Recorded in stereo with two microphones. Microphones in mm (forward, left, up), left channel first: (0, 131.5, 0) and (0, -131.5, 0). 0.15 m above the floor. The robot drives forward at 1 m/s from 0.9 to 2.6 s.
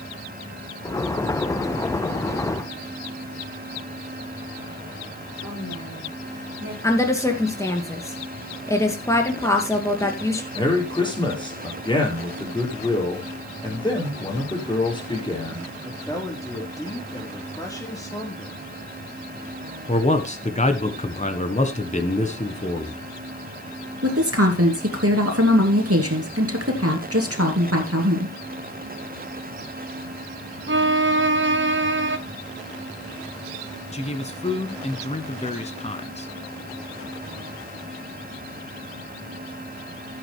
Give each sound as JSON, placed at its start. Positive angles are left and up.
{"t": 5.4, "sound": "a woman speaking", "side_deg": 80, "distance_m": 6.5}
{"t": 6.8, "sound": "a woman speaking", "side_deg": 10, "distance_m": 2.5}
{"t": 10.5, "sound": "a man speaking", "side_deg": 20, "distance_m": 4.5}
{"t": 15.8, "sound": "a man speaking", "side_deg": 15, "distance_m": 4.0}
{"t": 19.9, "sound": "a man speaking", "side_deg": 25, "distance_m": 1.4}
{"t": 24.0, "sound": "a woman speaking", "side_deg": -60, "distance_m": 2.5}
{"t": 30.7, "sound": "a violin", "side_deg": -45, "distance_m": 0.6}
{"t": 33.9, "sound": "a man speaking", "side_deg": 25, "distance_m": 1.1}